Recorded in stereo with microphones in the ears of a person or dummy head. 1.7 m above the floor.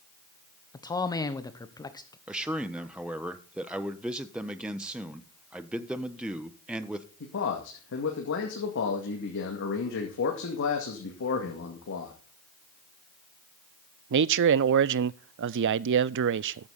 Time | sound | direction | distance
0.7 | a man speaking | 15° left (ahead or behind) | 0.9 m
2.3 | a man speaking | centre (ahead or behind) | 1.2 m
7.2 | a man speaking | 55° left (ahead or behind) | 2.5 m
14.1 | a man speaking | 70° right (ahead or behind) | 0.5 m